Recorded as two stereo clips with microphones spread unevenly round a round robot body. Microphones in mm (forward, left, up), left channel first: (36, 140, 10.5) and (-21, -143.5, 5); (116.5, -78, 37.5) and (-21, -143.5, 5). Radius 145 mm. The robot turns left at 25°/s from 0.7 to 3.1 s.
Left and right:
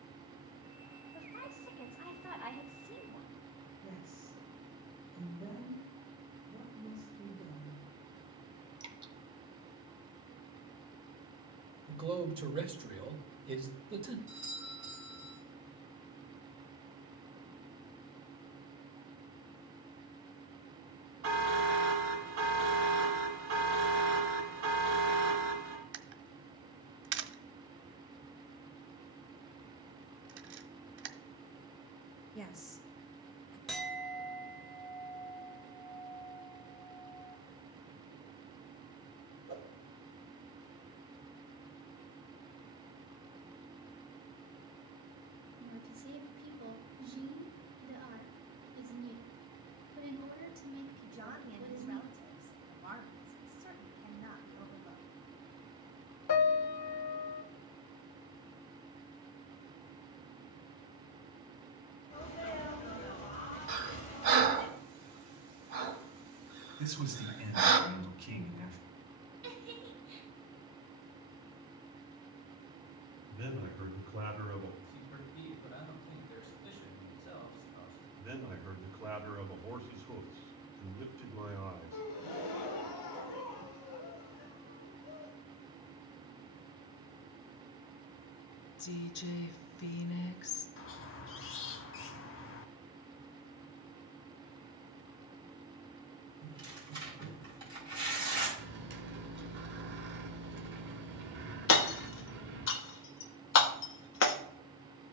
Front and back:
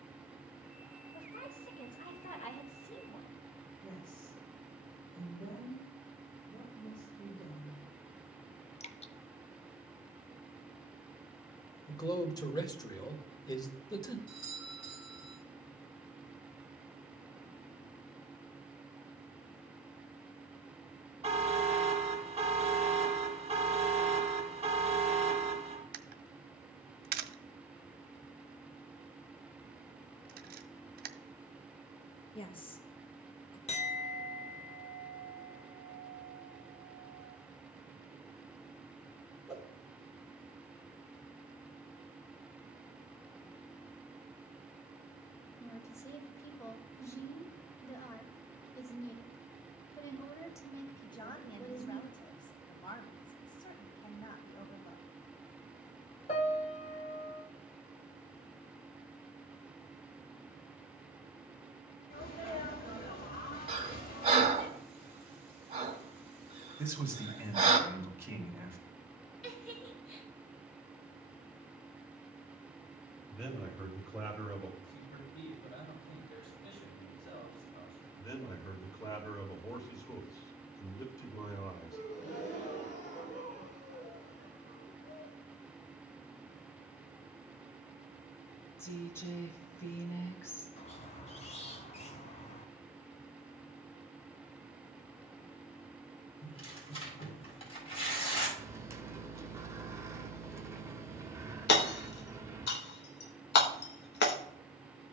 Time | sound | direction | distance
1.1 | a woman speaking | 15° left | 2 m
3.8 | a woman speaking | 35° right | 3.5 m
8.8 | dripping | 30° right | 0.7 m
11.9 | a man speaking | 40° right | 1.4 m
14.3 | a doorbell | 40° right | 5 m
21.2 | a buzzer | 130° right | 2 m
25.9 | a camera shutter | 155° right | 0.5 m
32.4 | a woman speaking | 15° right | 1.0 m
33.7 | a clink | 10° right | 1.0 m
39.5 | a whoosh | 70° right | 3.5 m
45.6 | a woman speaking | 55° right | 1.9 m
51.1 | a woman speaking | 40° right | 1.8 m
56.3 | a piano | 90° left | 0.8 m
62.1 | a sneeze | 15° left | 2.5 m
63.7 | breathing | 115° right | 2.5 m
66.8 | a man speaking | 90° right | 2 m
69.4 | a giggle | 70° right | 3.5 m
73.3 | a man speaking | 80° right | 1.9 m
74.8 | a man speaking | 10° left | 3 m
78.2 | a man speaking | 35° right | 1.5 m
81.9 | a gasp | 90° left | 1.1 m
88.8 | a woman speaking | 110° left | 1.1 m
90.8 | a squeak | 75° left | 0.6 m
96.4 | tearing paper | 30° right | 4 m
98.6 | a microwave | 115° right | 0.9 m
101.7 | hammering | 30° left | 1.0 m